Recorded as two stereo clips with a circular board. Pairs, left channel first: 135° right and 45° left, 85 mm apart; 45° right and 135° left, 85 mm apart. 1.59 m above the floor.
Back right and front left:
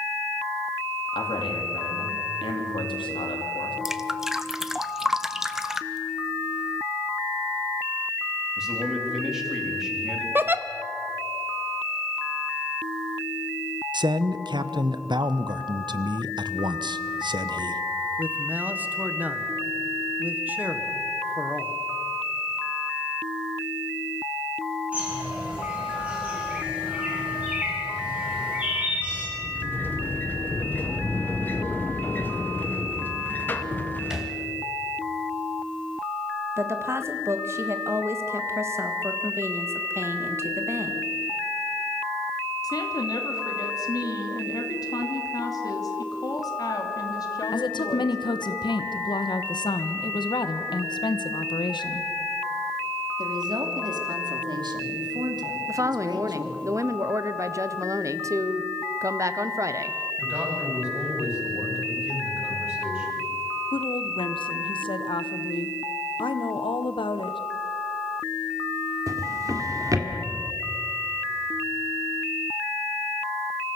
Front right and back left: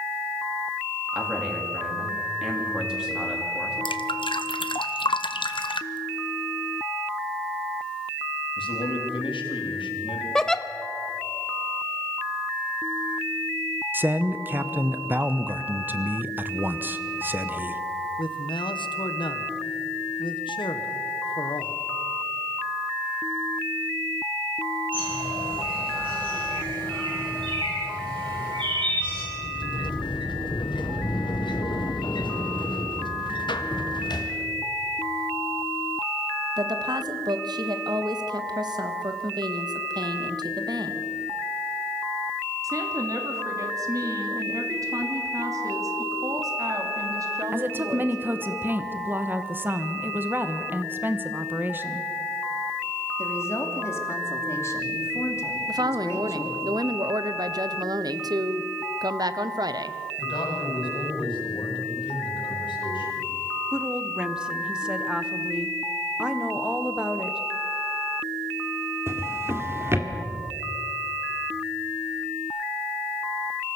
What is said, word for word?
I've read Anna Karenina and the Kreutzer Sonata before. As the woman finished reading, she handed "Send Captain Baumgarten to me at once," said he. "With malice toward none, with charity for all." The deposit book she had always kept herself for convenience of paying into the bank. Santa never forgets me, and every time he passes, he calls out in his jolly As it took voice. many coats of paint to blot out the sign, it was rather an expensive operation. The result of his consultation informed him. The following morning, the women were ordered by Judge Maloney to come back on Friday. The doctor was always the one to begin the conversation. "Good old Remsen," he said affably. "I know all about it."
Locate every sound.
1.1 s a man speaking: 145° right, 4 m
3.9 s dripping: 40° right, 0.9 m
8.6 s a man speaking: 40° right, 3.5 m
10.3 s a giggle: 30° left, 0.9 m
13.9 s a man speaking: 70° left, 0.9 m
18.2 s a man speaking: 25° right, 1.5 m
24.9 s a bird: 120° left, 9 m
29.3 s a sliding door: 65° right, 1.5 m
34.1 s a thud: 40° right, 2.5 m
36.6 s a woman speaking: 100° left, 1.6 m
42.6 s a woman speaking: straight behind, 3 m
47.5 s a woman speaking: 160° right, 1.3 m
53.2 s a woman speaking: 10° left, 2.5 m
55.7 s a woman speaking: 95° left, 0.9 m
60.2 s a man speaking: 20° right, 7 m
63.7 s a woman speaking: 145° right, 1.1 m
69.1 s a drawer: 80° left, 1.8 m